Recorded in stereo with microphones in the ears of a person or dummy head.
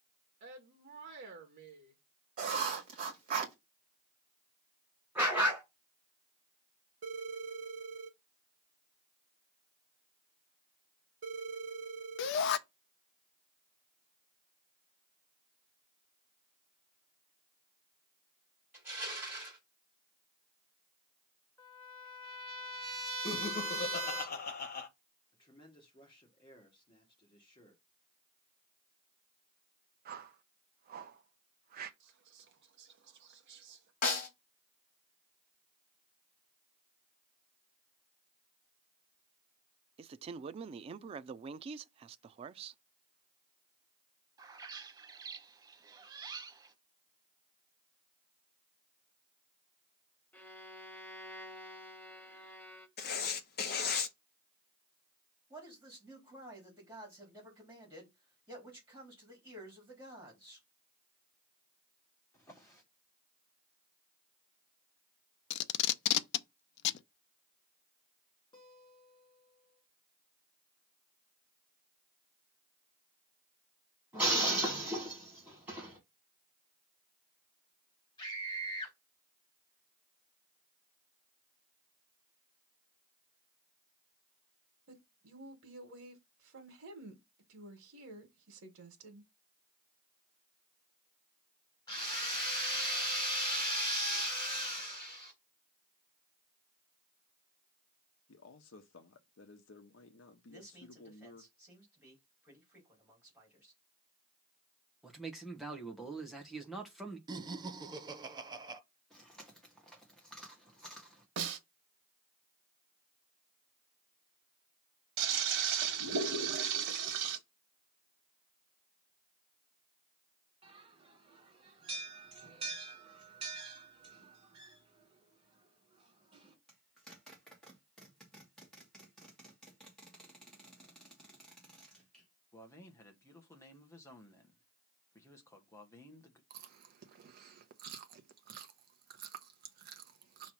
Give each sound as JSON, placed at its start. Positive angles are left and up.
{"t": 0.4, "sound": "a woman speaking", "side_deg": -45, "distance_m": 1.5}
{"t": 2.4, "sound": "writing", "side_deg": -40, "distance_m": 1.7}
{"t": 5.2, "sound": "a dog barking", "side_deg": -5, "distance_m": 5.0}
{"t": 7.0, "sound": "a phone ringing", "side_deg": -40, "distance_m": 0.8}
{"t": 12.2, "sound": "a shout", "side_deg": 70, "distance_m": 0.7}
{"t": 18.7, "sound": "crushing", "side_deg": -5, "distance_m": 4.0}
{"t": 21.6, "sound": "a trumpet", "side_deg": 15, "distance_m": 4.5}
{"t": 23.2, "sound": "laughter", "side_deg": 60, "distance_m": 1.5}
{"t": 25.3, "sound": "a man speaking", "side_deg": 35, "distance_m": 3.5}
{"t": 30.1, "sound": "a whoosh", "side_deg": -40, "distance_m": 0.8}
{"t": 32.0, "sound": "whispering", "side_deg": -65, "distance_m": 1.0}
{"t": 34.0, "sound": "a snare drum", "side_deg": 60, "distance_m": 1.5}
{"t": 40.0, "sound": "a man speaking", "side_deg": -40, "distance_m": 0.5}
{"t": 44.4, "sound": "a bird", "side_deg": -30, "distance_m": 0.9}
{"t": 50.3, "sound": "a violin", "side_deg": 15, "distance_m": 0.7}
{"t": 53.0, "sound": "writing", "side_deg": 60, "distance_m": 0.8}
{"t": 55.5, "sound": "a man speaking", "side_deg": -5, "distance_m": 4.0}
{"t": 62.3, "sound": "a drawer", "side_deg": 20, "distance_m": 2.5}
{"t": 65.5, "sound": "tape being pulled", "side_deg": 60, "distance_m": 0.6}
{"t": 68.5, "sound": "a guitar", "side_deg": 35, "distance_m": 3.0}
{"t": 74.1, "sound": "breaking glass", "side_deg": -5, "distance_m": 4.5}
{"t": 78.2, "sound": "a scream", "side_deg": 35, "distance_m": 3.0}
{"t": 84.9, "sound": "a woman speaking", "side_deg": -80, "distance_m": 1.4}
{"t": 91.9, "sound": "a drill", "side_deg": 30, "distance_m": 3.5}
{"t": 98.3, "sound": "a man speaking", "side_deg": 80, "distance_m": 0.9}
{"t": 100.5, "sound": "a man speaking", "side_deg": -5, "distance_m": 4.0}
{"t": 105.0, "sound": "a man speaking", "side_deg": 10, "distance_m": 1.4}
{"t": 107.3, "sound": "laughter", "side_deg": -30, "distance_m": 0.9}
{"t": 109.1, "sound": "chewing", "side_deg": 15, "distance_m": 2.0}
{"t": 111.4, "sound": "a snare drum", "side_deg": -75, "distance_m": 1.3}
{"t": 115.2, "sound": "a toilet flushing", "side_deg": -70, "distance_m": 1.4}
{"t": 120.6, "sound": "a bell", "side_deg": -25, "distance_m": 2.5}
{"t": 126.7, "sound": "a zipper", "side_deg": 10, "distance_m": 3.0}
{"t": 132.5, "sound": "a man speaking", "side_deg": 25, "distance_m": 1.1}
{"t": 136.5, "sound": "chewing", "side_deg": -50, "distance_m": 0.8}